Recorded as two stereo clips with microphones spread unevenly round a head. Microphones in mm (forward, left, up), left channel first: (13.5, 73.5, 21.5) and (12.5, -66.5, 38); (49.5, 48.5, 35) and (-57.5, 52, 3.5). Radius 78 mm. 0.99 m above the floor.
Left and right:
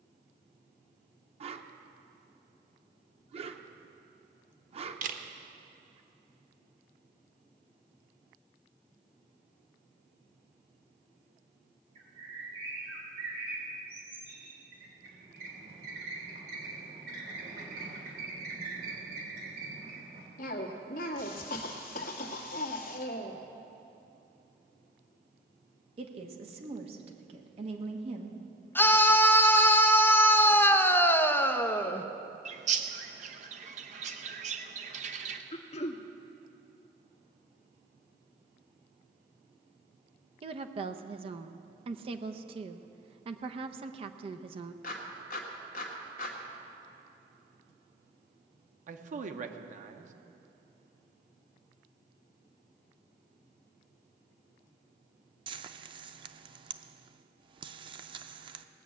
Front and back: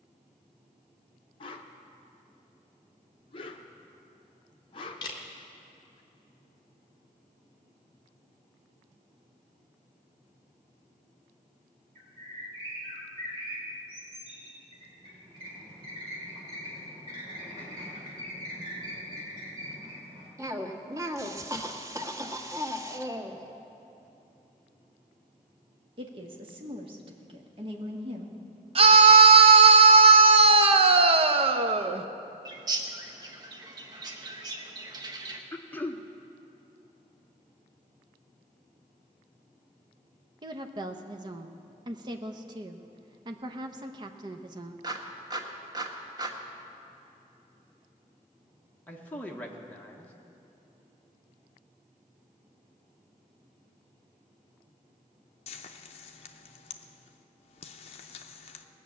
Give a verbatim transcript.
No, no. It is a similar certificate enabling him. Oh! He would have bells of his own, and stables too, and perhaps some captain of his own. I fully recognize.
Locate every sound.
1.4 s a whoosh: 55° right, 0.8 m
5.0 s a camera shutter: 65° right, 1.1 m
11.9 s a bird: 140° right, 4 m
14.7 s a squeak: 120° right, 3 m
20.4 s a cough: 120° left, 1.6 m
26.0 s a woman speaking: 140° right, 1.4 m
28.8 s a scream: 165° left, 0.9 m
32.5 s a bird: 130° right, 0.8 m
35.5 s throat clearing: 80° left, 0.8 m
40.4 s a woman speaking: 145° right, 0.7 m
44.8 s a clap: 125° left, 1.6 m
48.9 s a man speaking: 90° right, 1.0 m
55.5 s frying: 40° right, 0.6 m